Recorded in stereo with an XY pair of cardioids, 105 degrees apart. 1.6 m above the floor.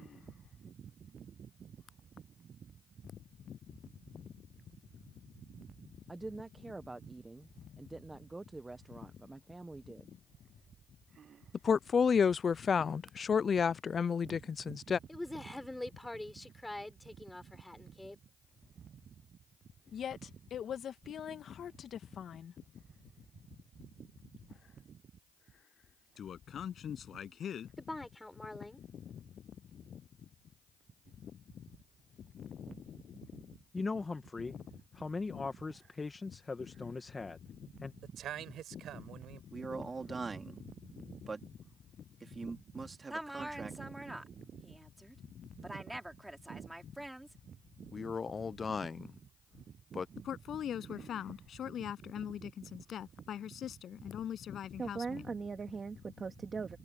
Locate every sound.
6.1 s a woman speaking: 20° right
11.5 s a woman speaking: 35° left
15.1 s a woman speaking: 5° left
19.9 s a woman speaking: 50° left
26.2 s a man speaking: 50° left
27.8 s a woman speaking: 10° left
33.7 s a man speaking: 20° left
38.0 s a man speaking: 70° right
39.5 s a man speaking: 30° right
43.1 s a woman speaking: 10° right
47.9 s a man speaking: 30° left
50.2 s a woman speaking: 55° left
54.8 s a woman speaking: 35° right